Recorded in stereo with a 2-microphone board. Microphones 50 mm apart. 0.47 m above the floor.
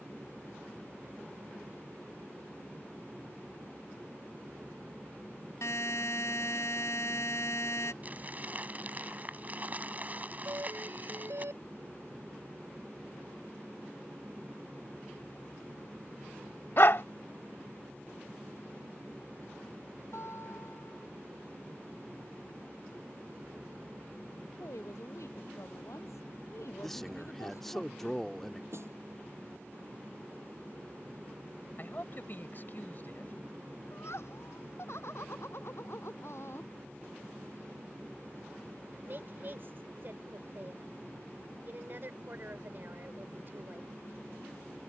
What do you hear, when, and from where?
5.6 s a buzzer: 75° left (ahead or behind)
8.0 s crumpling: 35° right (ahead or behind)
10.4 s a doorbell: 65° right (ahead or behind)
16.8 s a dog barking: 55° left (ahead or behind)
20.1 s a guitar: 65° left (ahead or behind)
24.6 s a woman speaking: 80° left
26.8 s a man speaking: 5° left (ahead or behind)
28.7 s a snare drum: 60° right (ahead or behind)
31.8 s a man speaking: 45° left (ahead or behind)
33.9 s laughter: 65° left (ahead or behind)
39.0 s a woman speaking: 45° right (ahead or behind)